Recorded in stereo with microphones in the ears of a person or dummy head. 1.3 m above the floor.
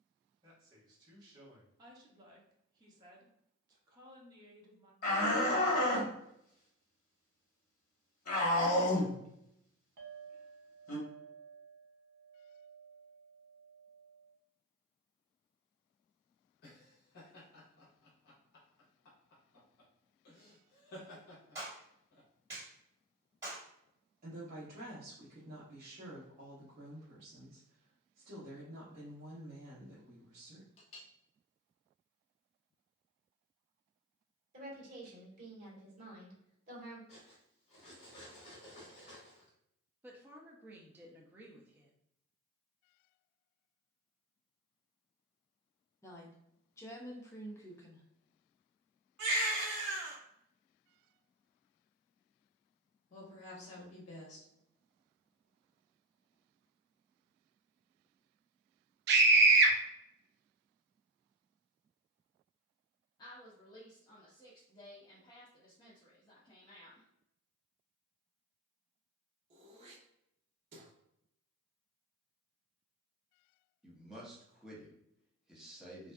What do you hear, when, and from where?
0.4 s a man speaking: 25° right (ahead or behind), 1.3 m
1.8 s a woman speaking: 25° right (ahead or behind), 0.7 m
5.0 s a shout: 50° left (ahead or behind), 1.1 m
10.0 s a clink: 60° right (ahead or behind), 0.7 m
16.6 s laughter: 60° left (ahead or behind), 0.7 m
21.6 s a clap: 20° right (ahead or behind), 1.8 m
24.2 s a woman speaking: 50° right (ahead or behind), 0.9 m
30.8 s a clink: 40° left (ahead or behind), 0.7 m
34.5 s a woman speaking: 50° right (ahead or behind), 1.5 m
37.1 s cutlery clinking: 40° left (ahead or behind), 1.2 m
40.0 s a woman speaking: 10° right (ahead or behind), 0.6 m
46.0 s a woman speaking: 20° left (ahead or behind), 0.6 m
49.2 s a baby crying: 70° right (ahead or behind), 1.0 m
53.1 s a woman speaking: 45° left (ahead or behind), 1.1 m
59.1 s a scream: 55° right (ahead or behind), 0.5 m
63.2 s a woman speaking: 25° left (ahead or behind), 0.6 m
69.5 s throat clearing: 35° right (ahead or behind), 0.8 m
73.8 s a man speaking: 5° right (ahead or behind), 0.7 m